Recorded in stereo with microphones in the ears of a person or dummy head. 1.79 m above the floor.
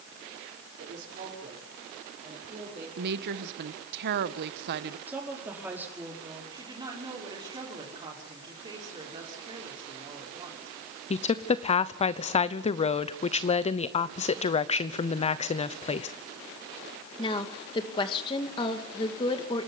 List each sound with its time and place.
0.8 s a woman speaking: 50° right (ahead or behind), 6 m; by 2.9 s 30° right (ahead or behind), 6.5 m
3.0 s a woman speaking: 55° right (ahead or behind), 1.1 m
5.1 s a woman speaking: 10° right (ahead or behind), 5 m
6.5 s a woman speaking: 25° right (ahead or behind), 4 m
11.1 s a woman speaking: 35° left (ahead or behind), 0.9 m
17.2 s a woman speaking: 25° left (ahead or behind), 2 m